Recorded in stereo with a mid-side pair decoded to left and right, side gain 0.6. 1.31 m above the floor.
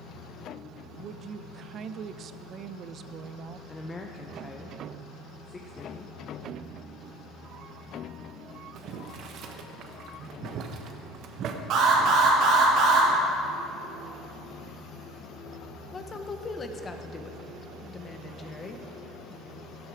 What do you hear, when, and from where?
0.9 s a woman speaking: 50° right, 0.7 m
3.7 s a woman speaking: 20° left, 1.0 m
8.8 s boiling: 60° right, 1.2 m
11.7 s an alarm: 60° right, 3.5 m
15.9 s a woman speaking: 30° left, 1.2 m